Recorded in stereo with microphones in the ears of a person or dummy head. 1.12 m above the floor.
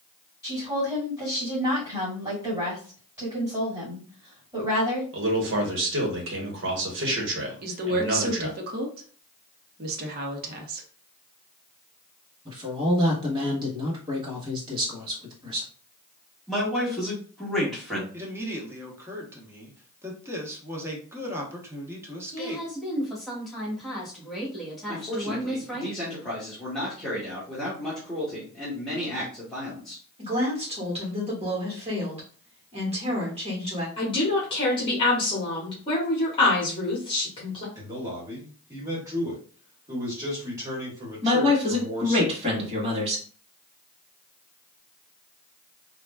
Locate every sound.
0.4 s a woman speaking: 20° right (ahead or behind), 2 m
5.1 s a man speaking: 65° right (ahead or behind), 1.2 m
7.6 s a woman speaking: 55° right (ahead or behind), 0.9 m
12.4 s a man speaking: 30° right (ahead or behind), 1.3 m
16.5 s a man speaking: centre (ahead or behind), 1.5 m
18.1 s a man speaking: 15° right (ahead or behind), 0.9 m
22.3 s a woman speaking: 5° left (ahead or behind), 1.2 m
24.9 s a man speaking: 5° left (ahead or behind), 0.9 m
30.2 s a woman speaking: 25° right (ahead or behind), 1.4 m
34.0 s a woman speaking: 25° left (ahead or behind), 1.1 m
37.8 s a man speaking: 15° right (ahead or behind), 1.8 m
41.2 s a man speaking: 35° right (ahead or behind), 1.3 m